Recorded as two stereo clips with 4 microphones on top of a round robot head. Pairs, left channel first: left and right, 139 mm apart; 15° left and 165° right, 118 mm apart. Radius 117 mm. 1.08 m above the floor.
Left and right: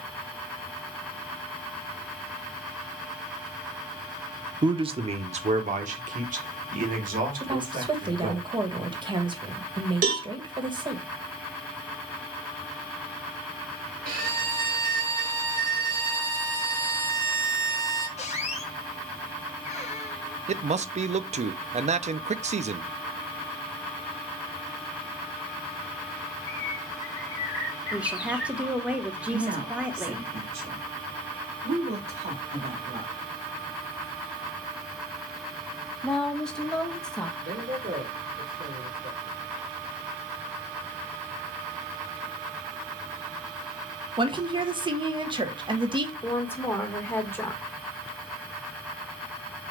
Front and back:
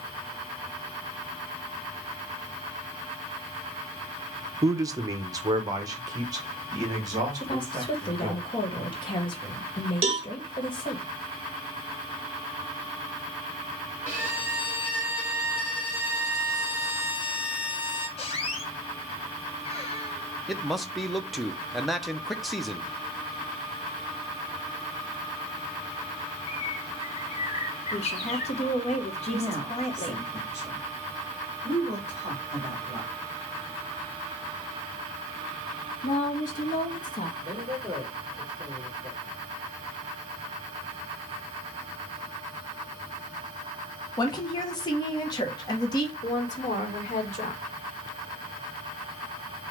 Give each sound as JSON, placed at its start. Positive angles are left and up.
{"t": 4.6, "sound": "a man speaking", "azimuth_deg": -125, "distance_m": 0.7}
{"t": 7.3, "sound": "a woman speaking", "azimuth_deg": -35, "distance_m": 1.5}
{"t": 10.0, "sound": "a cowbell", "azimuth_deg": -125, "distance_m": 1.3}
{"t": 14.1, "sound": "a violin", "azimuth_deg": -85, "distance_m": 3.0}
{"t": 18.2, "sound": "a squeak", "azimuth_deg": 50, "distance_m": 0.9}
{"t": 20.5, "sound": "a man speaking", "azimuth_deg": -75, "distance_m": 0.6}
{"t": 26.5, "sound": "a bird", "azimuth_deg": 30, "distance_m": 1.3}
{"t": 27.9, "sound": "a woman speaking", "azimuth_deg": -10, "distance_m": 1.2}
{"t": 29.3, "sound": "a woman speaking", "azimuth_deg": -100, "distance_m": 2.0}
{"t": 36.0, "sound": "a woman speaking", "azimuth_deg": 5, "distance_m": 1.0}
{"t": 37.4, "sound": "a man speaking", "azimuth_deg": -95, "distance_m": 2.5}
{"t": 44.2, "sound": "a woman speaking", "azimuth_deg": -40, "distance_m": 1.1}
{"t": 46.2, "sound": "a woman speaking", "azimuth_deg": 15, "distance_m": 1.5}